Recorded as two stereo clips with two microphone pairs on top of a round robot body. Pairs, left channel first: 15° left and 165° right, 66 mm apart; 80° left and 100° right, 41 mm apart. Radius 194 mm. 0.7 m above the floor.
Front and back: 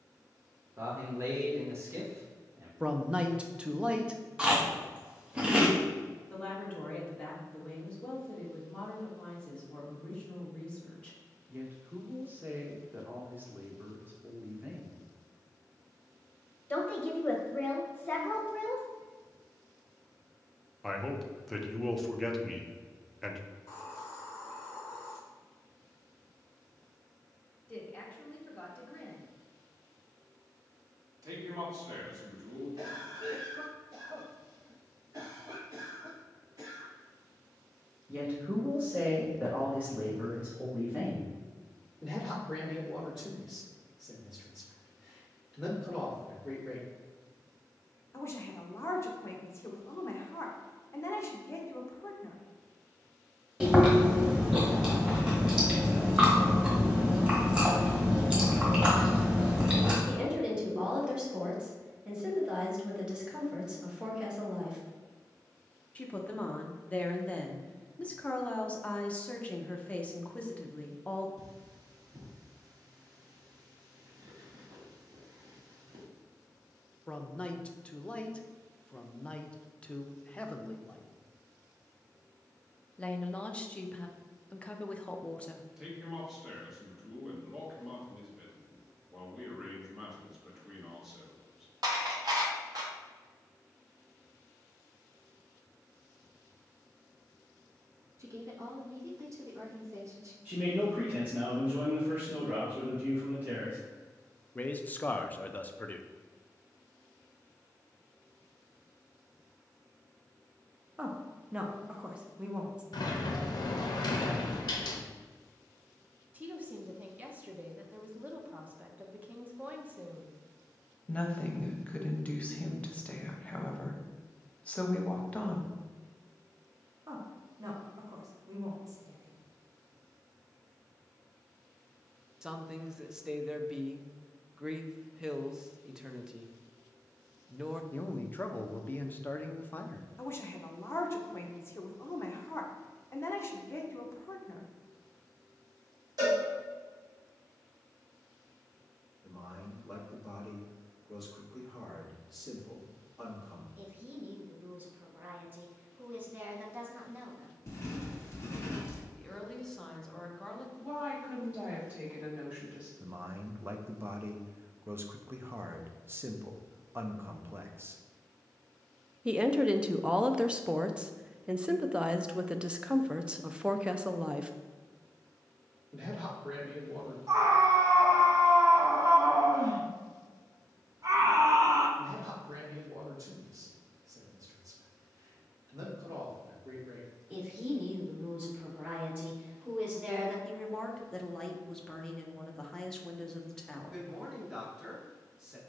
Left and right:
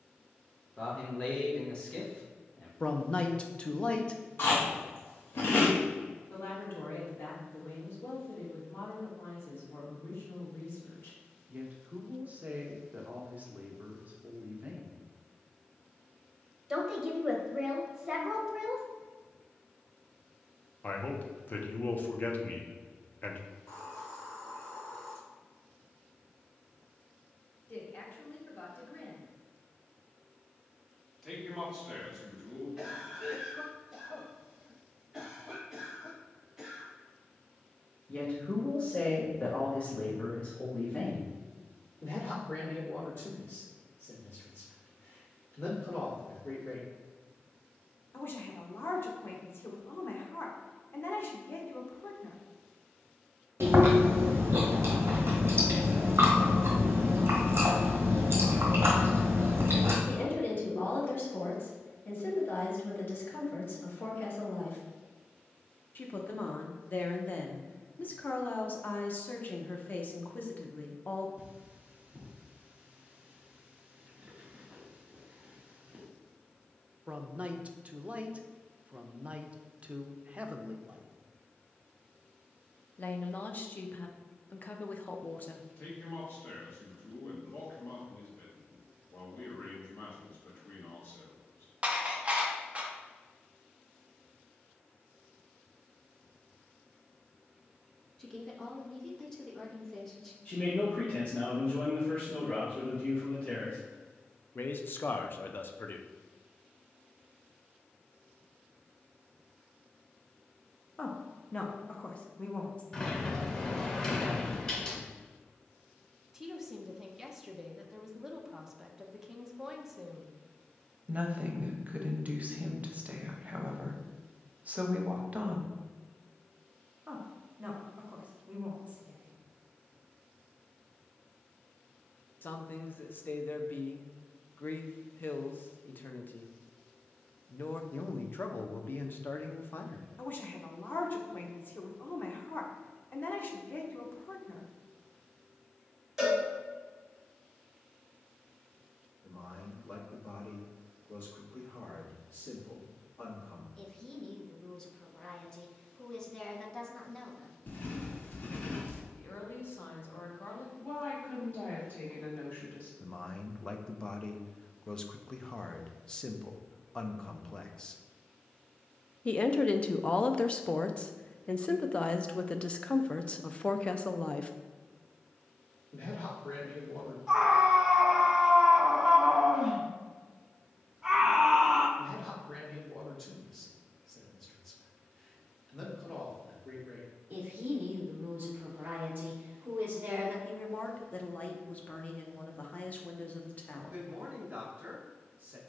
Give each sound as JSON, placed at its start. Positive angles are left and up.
{"t": 0.8, "sound": "a man speaking", "azimuth_deg": 150, "distance_m": 1.1}
{"t": 2.8, "sound": "a man speaking", "azimuth_deg": 145, "distance_m": 0.6}
{"t": 4.4, "sound": "chewing", "azimuth_deg": 120, "distance_m": 0.5}
{"t": 6.3, "sound": "a woman speaking", "azimuth_deg": 85, "distance_m": 1.4}
{"t": 11.5, "sound": "a woman speaking", "azimuth_deg": -120, "distance_m": 1.1}
{"t": 16.7, "sound": "a woman speaking", "azimuth_deg": -40, "distance_m": 0.9}
{"t": 20.8, "sound": "a man speaking", "azimuth_deg": 105, "distance_m": 0.8}
{"t": 23.5, "sound": "a hiss", "azimuth_deg": 50, "distance_m": 0.8}
{"t": 27.7, "sound": "a woman speaking", "azimuth_deg": 75, "distance_m": 1.3}
{"t": 31.2, "sound": "a man speaking", "azimuth_deg": 170, "distance_m": 1.9}
{"t": 32.8, "sound": "a cough", "azimuth_deg": -170, "distance_m": 1.8}
{"t": 38.1, "sound": "a woman speaking", "azimuth_deg": 140, "distance_m": 1.3}
{"t": 42.0, "sound": "a man speaking", "azimuth_deg": 115, "distance_m": 1.9}
{"t": 48.1, "sound": "a woman speaking", "azimuth_deg": 60, "distance_m": 0.9}
{"t": 53.6, "sound": "chewing", "azimuth_deg": -90, "distance_m": 1.1}
{"t": 60.0, "sound": "a woman speaking", "azimuth_deg": 120, "distance_m": 1.2}
{"t": 66.0, "sound": "a woman speaking", "azimuth_deg": 70, "distance_m": 0.8}
{"t": 71.4, "sound": "cutlery clinking", "azimuth_deg": -150, "distance_m": 1.0}
{"t": 77.1, "sound": "a man speaking", "azimuth_deg": -60, "distance_m": 0.6}
{"t": 83.0, "sound": "a woman speaking", "azimuth_deg": 75, "distance_m": 0.6}
{"t": 85.8, "sound": "a man speaking", "azimuth_deg": 110, "distance_m": 1.4}
{"t": 91.8, "sound": "dishes clattering", "azimuth_deg": -155, "distance_m": 0.8}
{"t": 98.2, "sound": "a woman speaking", "azimuth_deg": 165, "distance_m": 1.4}
{"t": 100.5, "sound": "a man speaking", "azimuth_deg": 140, "distance_m": 1.1}
{"t": 104.5, "sound": "a man speaking", "azimuth_deg": 70, "distance_m": 0.5}
{"t": 111.0, "sound": "a woman speaking", "azimuth_deg": 135, "distance_m": 0.7}
{"t": 112.9, "sound": "a sliding door", "azimuth_deg": 10, "distance_m": 0.5}
{"t": 116.3, "sound": "a woman speaking", "azimuth_deg": -145, "distance_m": 0.8}
{"t": 121.1, "sound": "a woman speaking", "azimuth_deg": -55, "distance_m": 0.7}
{"t": 127.1, "sound": "a woman speaking", "azimuth_deg": -145, "distance_m": 1.0}
{"t": 132.4, "sound": "a man speaking", "azimuth_deg": 120, "distance_m": 0.6}
{"t": 137.9, "sound": "a man speaking", "azimuth_deg": 70, "distance_m": 0.6}
{"t": 140.2, "sound": "a woman speaking", "azimuth_deg": 50, "distance_m": 0.8}
{"t": 146.2, "sound": "a cowbell", "azimuth_deg": -175, "distance_m": 1.9}
{"t": 149.2, "sound": "a man speaking", "azimuth_deg": 110, "distance_m": 1.7}
{"t": 153.8, "sound": "a woman speaking", "azimuth_deg": 160, "distance_m": 0.9}
{"t": 157.7, "sound": "writing", "azimuth_deg": 55, "distance_m": 1.6}
{"t": 159.2, "sound": "a woman speaking", "azimuth_deg": 95, "distance_m": 0.8}
{"t": 160.8, "sound": "a woman speaking", "azimuth_deg": 125, "distance_m": 1.7}
{"t": 163.0, "sound": "a man speaking", "azimuth_deg": 160, "distance_m": 0.6}
{"t": 169.2, "sound": "a woman speaking", "azimuth_deg": 140, "distance_m": 0.5}
{"t": 175.9, "sound": "a man speaking", "azimuth_deg": 120, "distance_m": 1.7}
{"t": 177.3, "sound": "a scream", "azimuth_deg": -165, "distance_m": 0.9}
{"t": 182.0, "sound": "a man speaking", "azimuth_deg": 170, "distance_m": 1.3}
{"t": 187.3, "sound": "a woman speaking", "azimuth_deg": -100, "distance_m": 1.0}
{"t": 190.4, "sound": "a woman speaking", "azimuth_deg": 90, "distance_m": 0.8}
{"t": 193.9, "sound": "a man speaking", "azimuth_deg": -85, "distance_m": 1.1}